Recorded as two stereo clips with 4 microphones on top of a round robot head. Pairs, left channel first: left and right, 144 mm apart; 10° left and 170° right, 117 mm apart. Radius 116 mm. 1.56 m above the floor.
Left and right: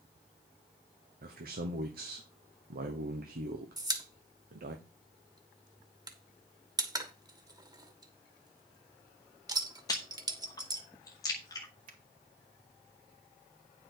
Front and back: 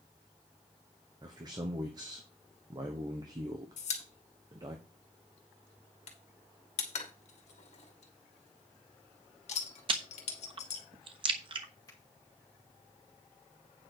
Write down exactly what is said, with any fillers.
After some weeks, my wound healed, and I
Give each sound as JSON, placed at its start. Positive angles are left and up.
{"t": 1.2, "sound": "a man speaking", "azimuth_deg": -110, "distance_m": 1.1}
{"t": 3.8, "sound": "a pop", "azimuth_deg": -30, "distance_m": 1.9}
{"t": 9.9, "sound": "chewing", "azimuth_deg": 160, "distance_m": 1.0}
{"t": 11.9, "sound": "a finger snap", "azimuth_deg": -60, "distance_m": 3.0}